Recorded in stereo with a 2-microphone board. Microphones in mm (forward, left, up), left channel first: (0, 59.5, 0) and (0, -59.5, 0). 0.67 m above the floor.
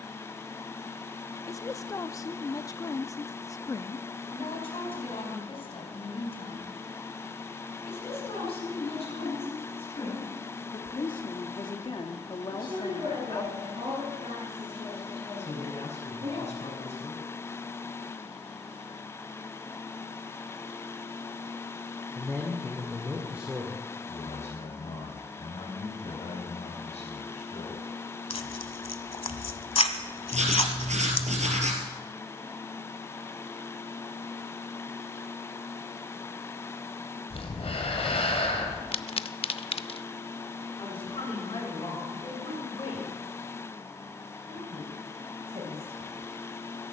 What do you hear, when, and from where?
1.5 s a woman speaking: 30° left (ahead or behind), 0.5 m
4.3 s a woman speaking: 50° left (ahead or behind), 4 m
7.9 s a woman speaking: 55° left (ahead or behind), 8.5 m
10.7 s a woman speaking: 40° left (ahead or behind), 1.0 m
12.5 s a woman speaking: 60° right (ahead or behind), 7.5 m
15.4 s a man speaking: 65° left (ahead or behind), 6 m
22.1 s a man speaking: 10° right (ahead or behind), 1.8 m
24.1 s a man speaking: 70° left (ahead or behind), 3.5 m
28.3 s tearing paper: 55° left (ahead or behind), 1.0 m
30.3 s writing: 80° right, 2.5 m
37.3 s breathing: 60° left (ahead or behind), 2.5 m
38.9 s a pop: 50° left (ahead or behind), 0.5 m
40.8 s a woman speaking: 50° left (ahead or behind), 9 m
44.5 s a woman speaking: 70° right (ahead or behind), 3.5 m